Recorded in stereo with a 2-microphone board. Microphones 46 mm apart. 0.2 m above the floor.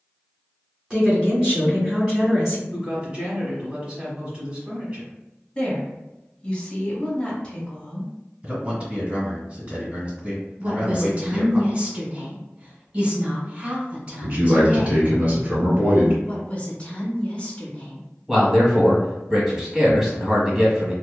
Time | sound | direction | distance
0.9 | a woman speaking | 15° right (ahead or behind) | 1.8 m
2.7 | a woman speaking | 25° right (ahead or behind) | 1.3 m
5.5 | a woman speaking | 20° left (ahead or behind) | 1.2 m
8.4 | a man speaking | 30° right (ahead or behind) | 1.7 m
10.6 | a woman speaking | 35° right (ahead or behind) | 1.3 m
14.2 | a man speaking | 20° right (ahead or behind) | 1.6 m
16.2 | a woman speaking | 20° left (ahead or behind) | 1.4 m
18.3 | a man speaking | 15° right (ahead or behind) | 1.1 m